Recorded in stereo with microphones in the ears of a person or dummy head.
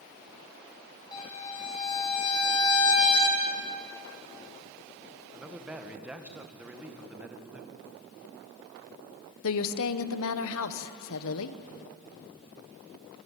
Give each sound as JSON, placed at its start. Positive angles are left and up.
{"t": 1.1, "sound": "a violin", "side_deg": 25, "distance_m": 4.0}
{"t": 5.3, "sound": "a man speaking", "side_deg": -10, "distance_m": 1.7}
{"t": 9.4, "sound": "a woman speaking", "side_deg": 80, "distance_m": 1.2}